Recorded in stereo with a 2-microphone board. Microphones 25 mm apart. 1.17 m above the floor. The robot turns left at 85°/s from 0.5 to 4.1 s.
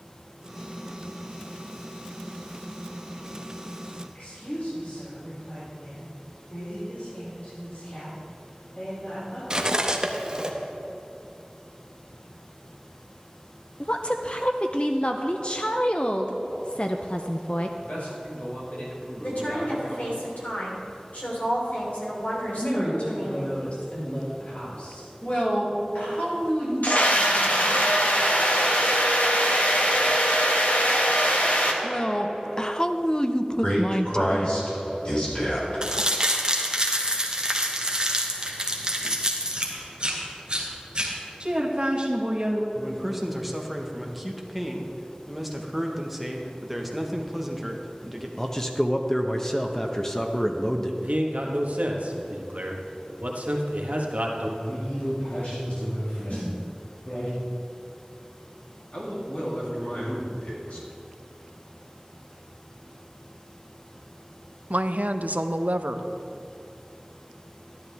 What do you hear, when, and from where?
4.1 s a woman speaking: 75° left (ahead or behind), 4 m
9.5 s cutlery clinking: 25° right (ahead or behind), 0.9 m
13.8 s a woman speaking: 45° left (ahead or behind), 0.5 m
17.8 s a man speaking: 80° left, 4.5 m
19.2 s a woman speaking: 70° left (ahead or behind), 3.5 m
22.5 s a woman speaking: 50° left (ahead or behind), 4.5 m
25.2 s a woman speaking: 70° left (ahead or behind), 4.5 m
26.8 s a scream: 70° left (ahead or behind), 1.8 m
31.8 s a woman speaking: 30° left (ahead or behind), 0.6 m
33.6 s a man speaking: 45° left (ahead or behind), 4.5 m
35.8 s crumpling: 25° right (ahead or behind), 1.3 m
39.5 s chewing: 35° right (ahead or behind), 2.5 m
41.4 s a woman speaking: 35° right (ahead or behind), 1.9 m
42.8 s a man speaking: centre (ahead or behind), 1.3 m
48.4 s a man speaking: 15° left (ahead or behind), 0.7 m
51.0 s a man speaking: 60° right (ahead or behind), 1.3 m
54.6 s a man speaking: 60° left (ahead or behind), 1.8 m
56.3 s a snare drum: 70° left (ahead or behind), 3.5 m
58.9 s a man speaking: 60° left (ahead or behind), 3 m
64.7 s a woman speaking: 70° right (ahead or behind), 0.6 m